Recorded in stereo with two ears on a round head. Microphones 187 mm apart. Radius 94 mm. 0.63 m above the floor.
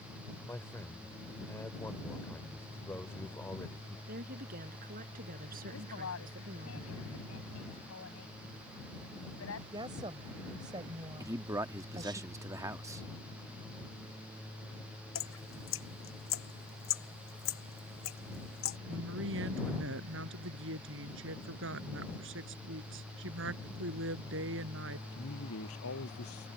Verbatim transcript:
My friend, add one more kindness to those who've already... There he began to collect together certain trifles that belonged to him. Yes, sir, said Moore. And he brought his possessions to the house. When Marie Antoinette mounted the guillotine, she had forgotten that for six weeks she practically lived day and night. Always, always this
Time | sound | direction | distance
0.4 | a man speaking | 10° left (ahead or behind) | ?
4.1 | a woman speaking | 40° right (ahead or behind) | ?
5.7 | a woman speaking | 75° left (ahead or behind) | ?
9.7 | a woman speaking | 20° right (ahead or behind) | ?
11.2 | a man speaking | 15° right (ahead or behind) | ?
15.2 | dripping | 70° left (ahead or behind) | ?
18.9 | a woman speaking | 65° right (ahead or behind) | ?
25.1 | a man speaking | 75° left (ahead or behind) | ?